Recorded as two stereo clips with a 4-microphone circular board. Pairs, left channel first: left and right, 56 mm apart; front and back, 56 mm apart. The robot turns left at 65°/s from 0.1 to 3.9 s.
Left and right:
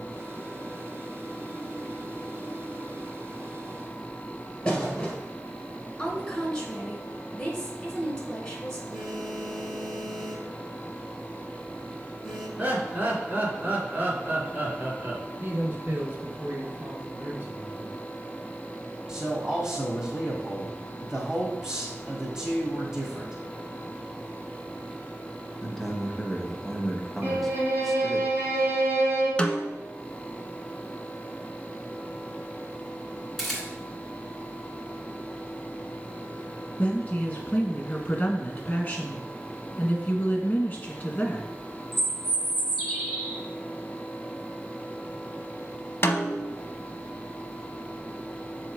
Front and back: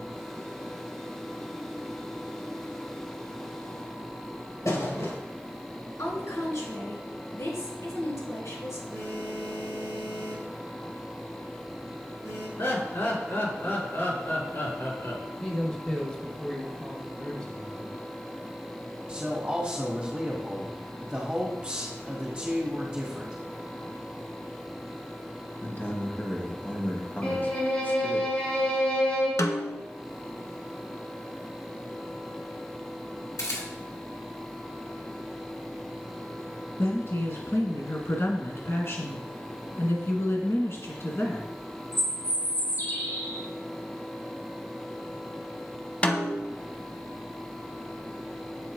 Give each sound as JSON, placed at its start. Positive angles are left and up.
{"t": 4.7, "sound": "a thud", "azimuth_deg": 15, "distance_m": 2.5}
{"t": 6.0, "sound": "a woman speaking", "azimuth_deg": 10, "distance_m": 2.5}
{"t": 8.9, "sound": "a phone buzzing", "azimuth_deg": 0, "distance_m": 2.5}
{"t": 12.6, "sound": "laughter", "azimuth_deg": -35, "distance_m": 3.0}
{"t": 15.4, "sound": "a man speaking", "azimuth_deg": -70, "distance_m": 1.5}
{"t": 19.1, "sound": "a man speaking", "azimuth_deg": -145, "distance_m": 1.6}
{"t": 25.6, "sound": "a man speaking", "azimuth_deg": 5, "distance_m": 1.2}
{"t": 27.2, "sound": "a violin", "azimuth_deg": -55, "distance_m": 2.5}
{"t": 29.4, "sound": "a snare drum", "azimuth_deg": 20, "distance_m": 0.6}
{"t": 33.4, "sound": "a camera shutter", "azimuth_deg": 5, "distance_m": 1.9}
{"t": 36.8, "sound": "a woman speaking", "azimuth_deg": 30, "distance_m": 2.0}
{"t": 41.9, "sound": "a bird", "azimuth_deg": -5, "distance_m": 2.0}
{"t": 46.0, "sound": "a snare drum", "azimuth_deg": 60, "distance_m": 0.8}